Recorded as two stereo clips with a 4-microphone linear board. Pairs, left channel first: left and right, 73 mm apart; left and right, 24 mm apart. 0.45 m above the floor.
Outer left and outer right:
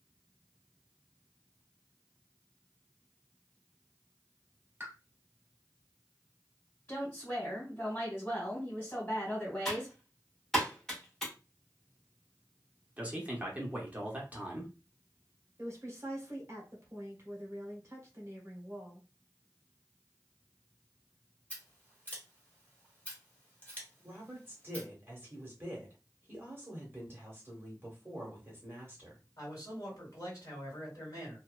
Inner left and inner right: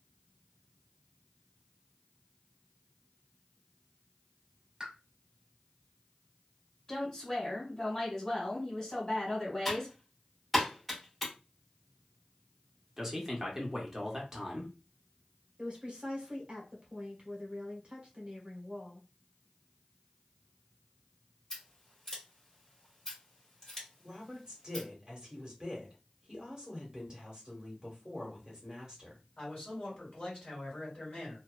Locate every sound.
4.8 s a pop: 30° right (ahead or behind), 0.8 m
6.9 s a woman speaking: 20° left (ahead or behind), 1.4 m
9.7 s typing on a keyboard: 5° left (ahead or behind), 1.2 m
13.0 s a man speaking: 20° right (ahead or behind), 0.7 m
15.6 s a woman speaking: 40° right (ahead or behind), 1.2 m
21.5 s scissors: 20° left (ahead or behind), 1.4 m
24.0 s a woman speaking: 30° right (ahead or behind), 1.0 m
29.4 s a man speaking: 45° left (ahead or behind), 1.7 m